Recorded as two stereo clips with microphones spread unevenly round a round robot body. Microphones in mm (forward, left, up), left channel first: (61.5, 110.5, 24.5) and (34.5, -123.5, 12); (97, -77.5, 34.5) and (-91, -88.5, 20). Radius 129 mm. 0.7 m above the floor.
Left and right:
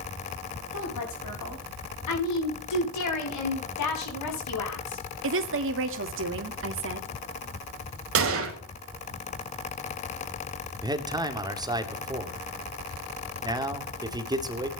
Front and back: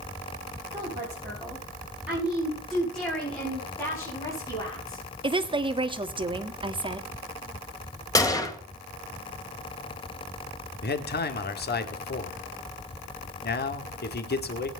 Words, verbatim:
Don't let's gurgle. I mean, do daring and dashing rescue acts. Is this Lady Rachel's doing? I said. We had time on our side before. Now, if he gets awake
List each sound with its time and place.
0.7 s a woman speaking: 105° left, 7 m; by 5.0 s 75° left, 7 m
5.2 s a woman speaking: 120° right, 1.5 m
8.2 s a gunshot: 70° right, 2.5 m
10.8 s a man speaking: 25° right, 2.0 m